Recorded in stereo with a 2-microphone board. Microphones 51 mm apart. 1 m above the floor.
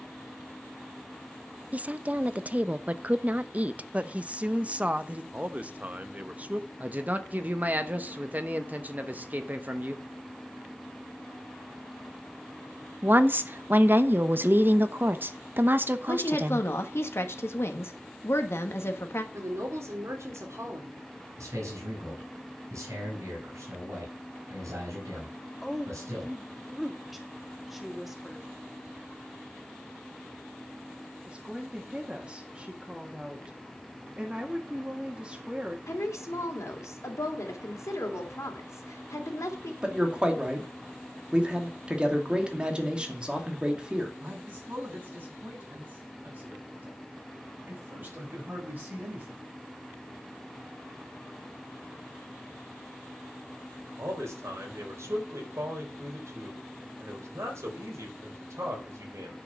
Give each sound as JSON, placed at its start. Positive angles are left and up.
{"t": 1.7, "sound": "a woman speaking", "side_deg": -30, "distance_m": 0.5}
{"t": 3.9, "sound": "a woman speaking", "side_deg": -25, "distance_m": 0.8}
{"t": 5.3, "sound": "a man speaking", "side_deg": -30, "distance_m": 1.0}
{"t": 6.8, "sound": "a man speaking", "side_deg": -35, "distance_m": 1.0}
{"t": 13.0, "sound": "a woman speaking", "side_deg": -40, "distance_m": 0.9}
{"t": 16.1, "sound": "a woman speaking", "side_deg": 55, "distance_m": 1.6}
{"t": 19.3, "sound": "a woman speaking", "side_deg": -65, "distance_m": 3.5}
{"t": 21.4, "sound": "a man speaking", "side_deg": -80, "distance_m": 5.0}
{"t": 25.6, "sound": "a woman speaking", "side_deg": -5, "distance_m": 2.5}
{"t": 31.3, "sound": "a woman speaking", "side_deg": -20, "distance_m": 1.7}
{"t": 35.9, "sound": "a woman speaking", "side_deg": 70, "distance_m": 3.0}
{"t": 39.8, "sound": "a man speaking", "side_deg": -20, "distance_m": 2.0}
{"t": 44.2, "sound": "a man speaking", "side_deg": -35, "distance_m": 7.0}
{"t": 47.7, "sound": "a man speaking", "side_deg": -35, "distance_m": 5.5}
{"t": 54.0, "sound": "a man speaking", "side_deg": -65, "distance_m": 4.0}